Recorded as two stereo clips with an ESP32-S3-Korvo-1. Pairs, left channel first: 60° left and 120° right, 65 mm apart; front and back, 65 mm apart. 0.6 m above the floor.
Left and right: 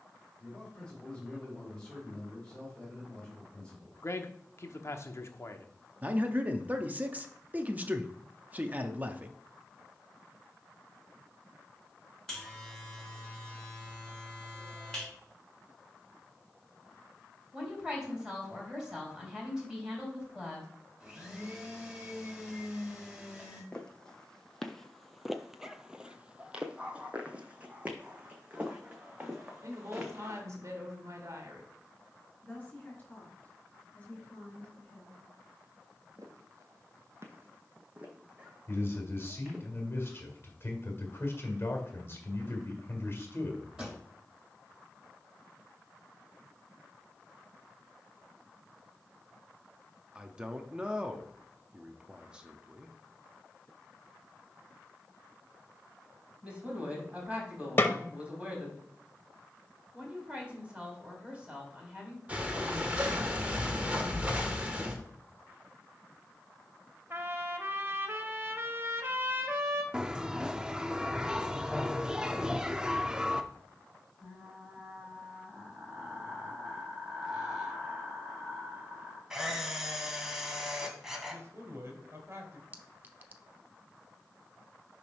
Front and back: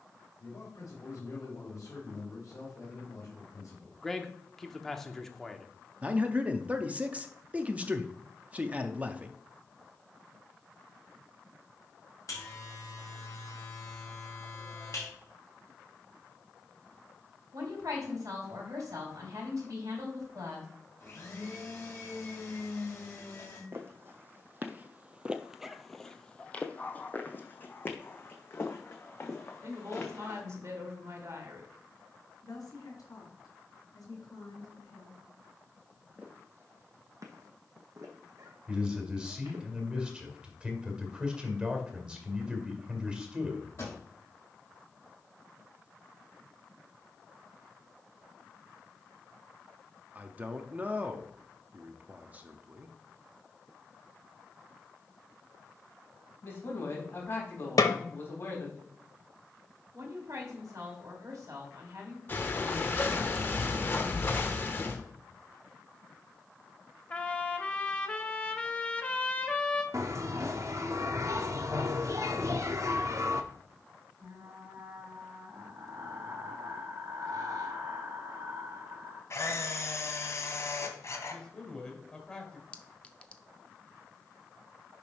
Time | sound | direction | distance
0.4 | a man speaking | 15° right | 2.5 m
4.0 | a man speaking | 85° left | 0.8 m
6.0 | a man speaking | 145° right | 0.6 m
12.3 | a buzzer | 20° right | 2.5 m
17.5 | a woman speaking | 160° left | 3 m
21.0 | a blender | 45° right | 4 m
23.7 | footsteps | 135° left | 1.1 m
29.6 | a woman speaking | 150° right | 1.8 m
32.4 | a woman speaking | 5° right | 3.5 m
36.2 | footsteps | 115° right | 1.1 m
38.7 | a man speaking | 105° left | 1.8 m
43.8 | a pop | 45° right | 3.5 m
50.1 | a man speaking | 175° right | 0.6 m
56.4 | a man speaking | 50° right | 3.5 m
57.8 | a snare drum | 5° left | 0.6 m
59.9 | a woman speaking | 170° left | 2.5 m
62.3 | breathing | 55° right | 1.1 m
67.1 | a trumpet | 70° right | 0.7 m
69.9 | a bell | 165° left | 0.5 m
74.2 | frying | 160° left | 3 m
79.3 | a camera shutter | 40° right | 1.3 m
81.3 | a man speaking | 75° right | 2.0 m
82.7 | a clink | 65° right | 0.5 m